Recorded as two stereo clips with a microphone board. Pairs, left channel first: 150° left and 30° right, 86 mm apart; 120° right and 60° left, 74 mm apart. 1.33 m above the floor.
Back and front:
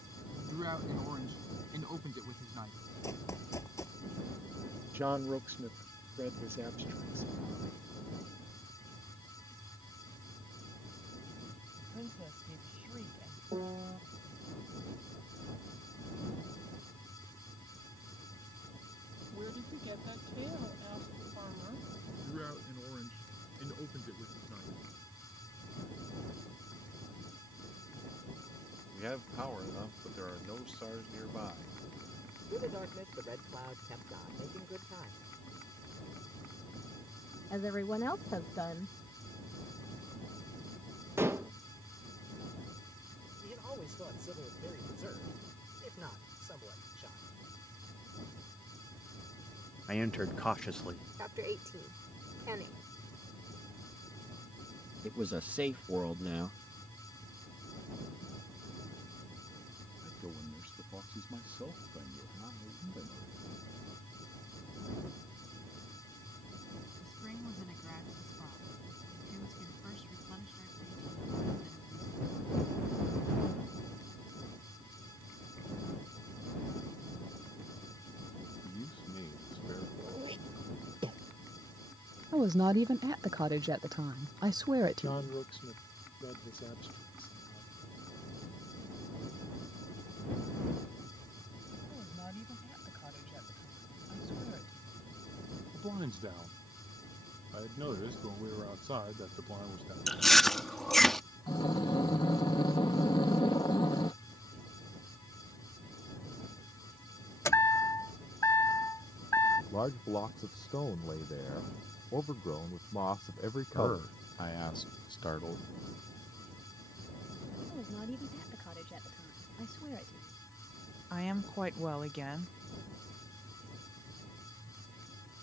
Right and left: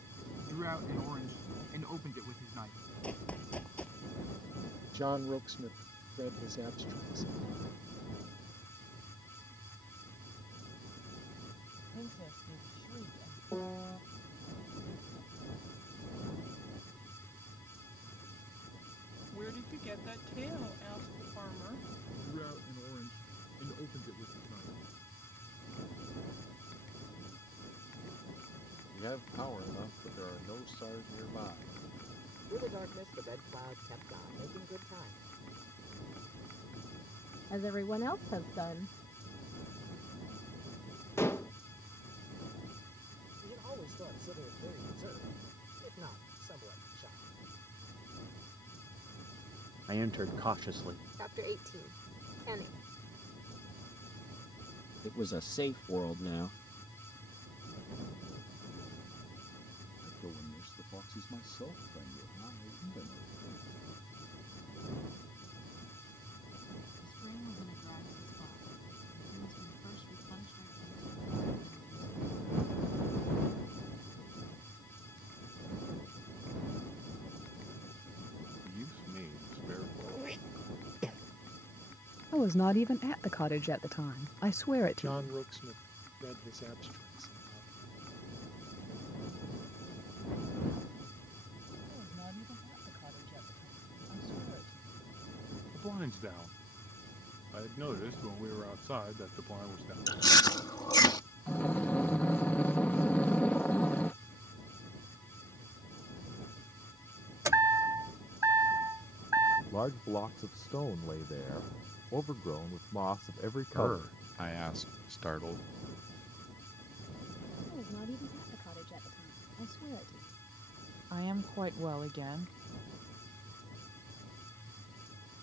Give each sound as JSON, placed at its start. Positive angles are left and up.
{"t": 0.4, "sound": "a man speaking", "azimuth_deg": 10}
{"t": 3.0, "sound": "running footsteps", "azimuth_deg": 175}
{"t": 4.9, "sound": "a man speaking", "azimuth_deg": 30}
{"t": 11.8, "sound": "a woman speaking", "azimuth_deg": -105}
{"t": 13.5, "sound": "a piano", "azimuth_deg": -40}
{"t": 19.3, "sound": "a woman speaking", "azimuth_deg": -40}
{"t": 22.2, "sound": "a man speaking", "azimuth_deg": -120}
{"t": 28.9, "sound": "a man speaking", "azimuth_deg": -110}
{"t": 32.5, "sound": "a man speaking", "azimuth_deg": 30}
{"t": 37.5, "sound": "a woman speaking", "azimuth_deg": -155}
{"t": 41.2, "sound": "dishes clattering", "azimuth_deg": -80}
{"t": 43.4, "sound": "a man speaking", "azimuth_deg": 50}
{"t": 49.9, "sound": "a man speaking", "azimuth_deg": 65}
{"t": 51.2, "sound": "a woman speaking", "azimuth_deg": 25}
{"t": 55.0, "sound": "a man speaking", "azimuth_deg": -100}
{"t": 60.0, "sound": "a man speaking", "azimuth_deg": -100}
{"t": 67.0, "sound": "a woman speaking", "azimuth_deg": -120}
{"t": 78.6, "sound": "a man speaking", "azimuth_deg": 125}
{"t": 80.0, "sound": "throat clearing", "azimuth_deg": -20}
{"t": 82.3, "sound": "a woman speaking", "azimuth_deg": -70}
{"t": 85.0, "sound": "a man speaking", "azimuth_deg": 150}
{"t": 91.9, "sound": "a woman speaking", "azimuth_deg": 55}
{"t": 95.7, "sound": "a man speaking", "azimuth_deg": -5}
{"t": 100.1, "sound": "chewing", "azimuth_deg": -125}
{"t": 101.5, "sound": "breathing", "azimuth_deg": 170}
{"t": 107.5, "sound": "a chime", "azimuth_deg": 100}
{"t": 109.7, "sound": "a man speaking", "azimuth_deg": -165}
{"t": 113.7, "sound": "a man speaking", "azimuth_deg": 155}
{"t": 117.7, "sound": "a woman speaking", "azimuth_deg": -130}
{"t": 121.1, "sound": "a woman speaking", "azimuth_deg": 60}